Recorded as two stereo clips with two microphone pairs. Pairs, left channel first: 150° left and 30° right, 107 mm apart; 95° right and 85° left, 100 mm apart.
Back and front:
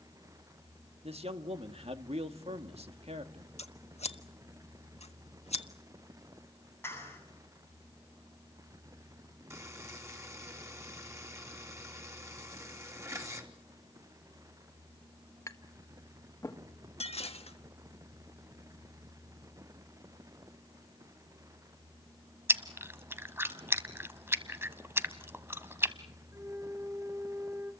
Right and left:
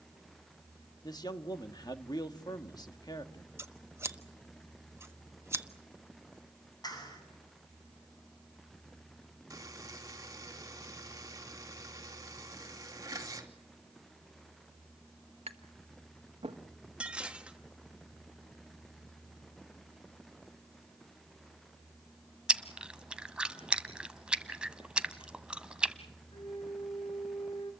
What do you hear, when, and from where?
1.0 s a man speaking: 50° right, 1.9 m
3.6 s scissors: 145° left, 1.4 m
6.8 s a clap: 145° right, 8.5 m
9.5 s a buzzer: 30° left, 3 m
15.5 s tapping: 90° left, 1.5 m
17.0 s dishes clattering: 160° left, 1.3 m
22.5 s chewing: 15° left, 1.2 m
26.3 s a flute: 95° right, 2.5 m